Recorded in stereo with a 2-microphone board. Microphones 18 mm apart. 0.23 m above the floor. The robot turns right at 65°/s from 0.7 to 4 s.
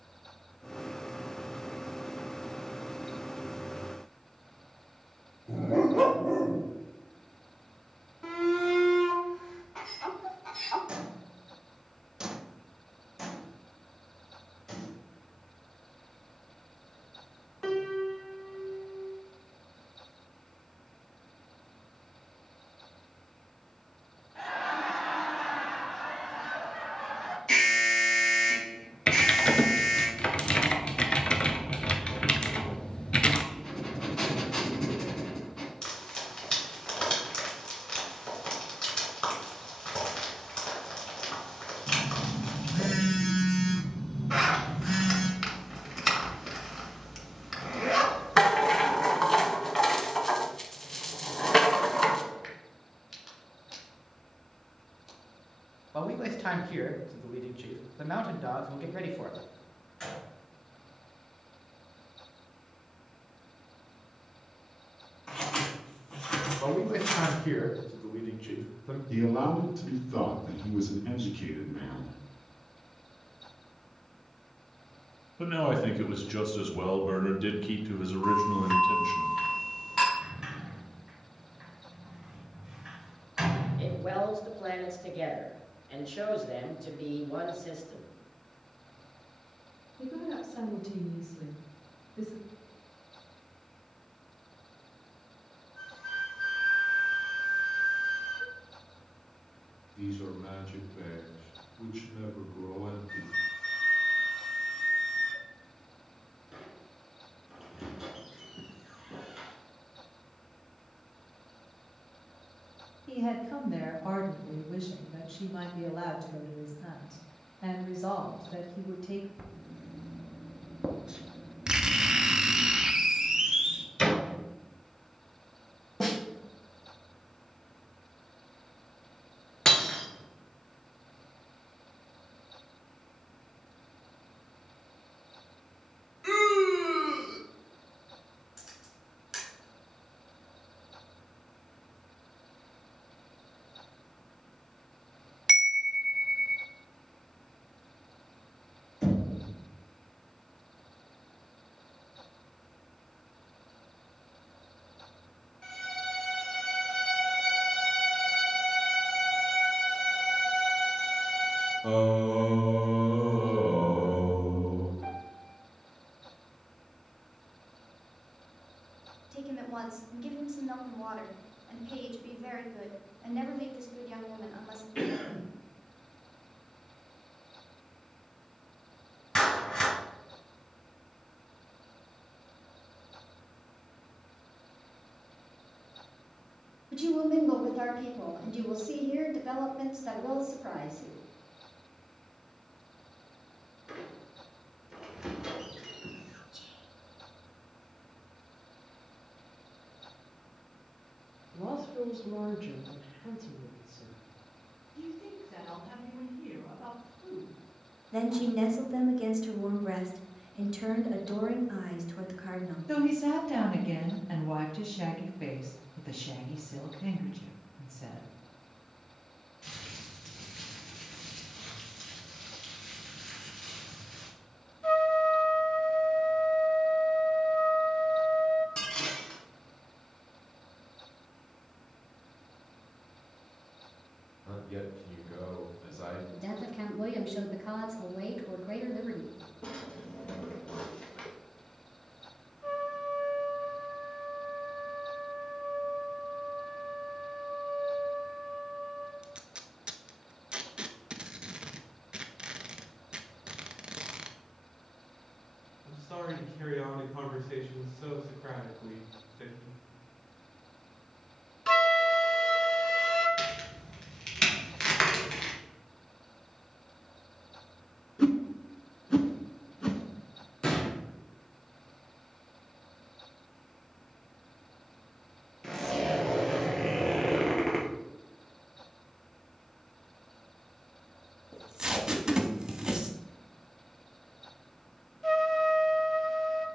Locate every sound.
5.5 s a dog barking: 15° right (ahead or behind), 3 m
8.2 s a shout: 25° left (ahead or behind), 1.1 m
10.9 s footsteps: 70° right (ahead or behind), 0.7 m; by 15.0 s 20° left (ahead or behind), 1.7 m
17.6 s a piano: 20° left (ahead or behind), 0.7 m
24.4 s laughter: 15° left (ahead or behind), 1.2 m
27.5 s an alarm: 45° left (ahead or behind), 2 m
29.1 s typing on a keyboard: 70° left (ahead or behind), 0.7 m
33.5 s breathing: 35° left (ahead or behind), 1.6 m
35.8 s frying: 55° left (ahead or behind), 2.5 m
41.9 s a phone buzzing: 20° left (ahead or behind), 2.0 m
44.3 s a zipper: 5° left (ahead or behind), 2.0 m
48.4 s a rattle: 25° left (ahead or behind), 0.7 m
52.4 s a crack: 5° right (ahead or behind), 2.5 m
55.9 s a man speaking: 5° left (ahead or behind), 1.2 m
60.0 s a gunshot: 35° left (ahead or behind), 3 m
65.3 s scissors: 45° left (ahead or behind), 1.6 m
66.6 s a man speaking: 40° left (ahead or behind), 1.6 m
69.1 s a man speaking: centre (ahead or behind), 3 m
75.4 s a man speaking: 20° left (ahead or behind), 1.1 m
78.2 s a doorbell: 20° left (ahead or behind), 2.5 m
80.2 s a sliding door: 35° right (ahead or behind), 1.7 m
83.8 s a man speaking: 20° left (ahead or behind), 2 m
90.0 s a woman speaking: 30° left (ahead or behind), 3 m
95.8 s a flute: 20° left (ahead or behind), 3 m
100.0 s a man speaking: 25° left (ahead or behind), 2 m
103.1 s a flute: 45° left (ahead or behind), 1.0 m
106.5 s a squeak: 20° right (ahead or behind), 2.5 m
113.1 s a woman speaking: 20° left (ahead or behind), 1.0 m
119.4 s writing: 40° right (ahead or behind), 0.9 m
124.0 s a door slam: 45° left (ahead or behind), 2.5 m
126.0 s a snare drum: 20° left (ahead or behind), 3 m
129.7 s breaking glass: 35° left (ahead or behind), 1.4 m
136.2 s a scream: centre (ahead or behind), 1.4 m
138.6 s a camera shutter: 10° right (ahead or behind), 3 m
145.5 s a chime: 25° right (ahead or behind), 0.6 m
149.0 s knocking: 15° left (ahead or behind), 3 m
155.6 s a violin: 45° left (ahead or behind), 3 m
161.8 s singing: 25° right (ahead or behind), 0.9 m
165.0 s a piano: 15° left (ahead or behind), 1.8 m
169.3 s a woman speaking: 35° right (ahead or behind), 1.3 m
174.9 s a cough: 55° left (ahead or behind), 2.5 m
179.3 s a clap: 45° left (ahead or behind), 3 m
186.9 s a woman speaking: 30° right (ahead or behind), 1.3 m
193.9 s a squeak: 20° right (ahead or behind), 1.8 m
196.5 s whispering: 10° right (ahead or behind), 1.9 m
201.5 s a woman speaking: 5° left (ahead or behind), 1.0 m
204.9 s a woman speaking: 15° left (ahead or behind), 2.5 m
208.1 s a woman speaking: 25° right (ahead or behind), 1.1 m
212.9 s a woman speaking: 10° left (ahead or behind), 1.2 m
219.6 s crumpling: 25° left (ahead or behind), 3 m
224.8 s a trumpet: 60° left (ahead or behind), 0.5 m
228.8 s dishes clattering: 50° left (ahead or behind), 1.4 m
234.4 s a man speaking: 45° left (ahead or behind), 2.5 m
236.3 s a woman speaking: 10° left (ahead or behind), 1.2 m
239.6 s a drawer: 80° left, 1.6 m
242.6 s a trumpet: 10° right (ahead or behind), 1.8 m
249.2 s tape being pulled: 60° right (ahead or behind), 0.5 m
255.8 s a man speaking: 20° left (ahead or behind), 1.9 m
261.7 s a flute: 35° left (ahead or behind), 1.0 m
263.4 s a crack: 35° left (ahead or behind), 1.9 m
268.2 s a whoosh: 35° left (ahead or behind), 0.7 m
270.6 s a gunshot: 45° left (ahead or behind), 1.6 m
275.6 s a zipper: 25° left (ahead or behind), 1.8 m
281.5 s tape being pulled: 35° right (ahead or behind), 1.1 m
285.2 s a trumpet: 10° left (ahead or behind), 0.7 m